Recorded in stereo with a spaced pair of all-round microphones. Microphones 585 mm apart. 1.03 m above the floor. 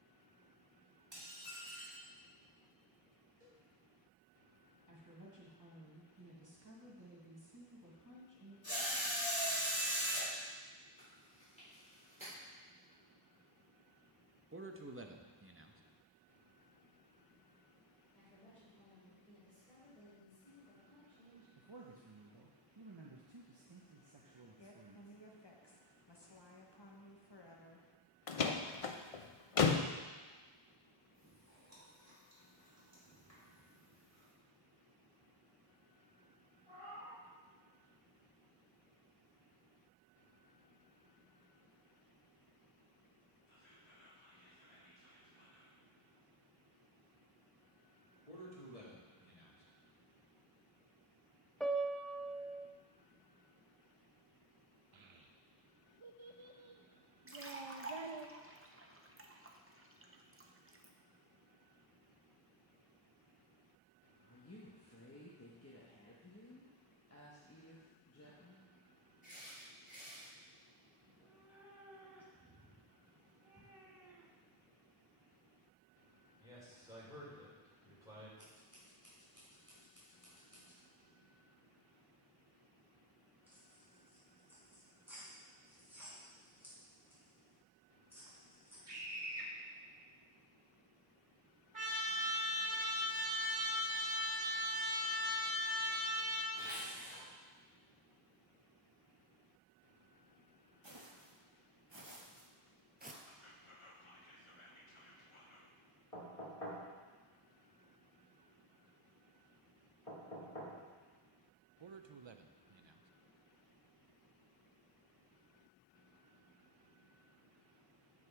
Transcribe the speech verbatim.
After much inquiry, he had discovered that it conceived a hutch in the Order to eleven, he announced. After much inquiry, he had discovered that it conceived a hutch in the Before this renewal, he remembers two distinctly sexual experiences. Yet many effects must lie upon me forever. Order to eleven, he announced. Yeah, got it. Are you afraid they'd get ahead of you? Asked Edith gently. Yes, I heard it. Replied. Order to eleven, he announced.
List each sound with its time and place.
1.1 s dishes clattering: 30° right (ahead or behind), 3 m
3.4 s a cowbell: 10° left (ahead or behind), 2.5 m
4.9 s a woman speaking: 30° right (ahead or behind), 1.6 m
8.6 s a drill: 80° left, 3.5 m
11.0 s chewing: 10° left (ahead or behind), 3.5 m
14.5 s a man speaking: 20° right (ahead or behind), 0.7 m
18.1 s a woman speaking: 10° left (ahead or behind), 4 m
21.6 s a man speaking: 45° right (ahead or behind), 0.7 m
24.6 s a woman speaking: 45° left (ahead or behind), 1.3 m
28.3 s a door slam: 70° left (ahead or behind), 0.6 m
31.1 s chewing: 25° right (ahead or behind), 2.5 m
36.7 s a cat meowing: 65° left (ahead or behind), 3.5 m
43.5 s whispering: 60° left (ahead or behind), 3.5 m
48.3 s a man speaking: 80° left, 2 m
51.6 s a piano: centre (ahead or behind), 0.5 m
54.9 s a child speaking: 55° right (ahead or behind), 0.6 m
57.3 s a splash: 25° right (ahead or behind), 0.6 m
64.2 s a woman speaking: 25° left (ahead or behind), 1.1 m
69.2 s a camera shutter: 15° left (ahead or behind), 3.5 m
71.0 s a cat meowing: 5° right (ahead or behind), 1.4 m
76.4 s a man speaking: 5° right (ahead or behind), 3 m
78.4 s scissors: 30° left (ahead or behind), 3 m
83.5 s tearing paper: 5° right (ahead or behind), 3 m
88.9 s a scream: 65° right (ahead or behind), 2.0 m
91.7 s a trumpet: 55° right (ahead or behind), 2.5 m
96.6 s a zipper: 50° left (ahead or behind), 2 m
100.8 s footsteps: 50° right (ahead or behind), 1.5 m; by 103.1 s 15° right (ahead or behind), 1.1 m
103.2 s whispering: 55° left (ahead or behind), 1.2 m
106.1 s knocking: 80° left, 2 m
111.8 s a man speaking: 50° right (ahead or behind), 0.5 m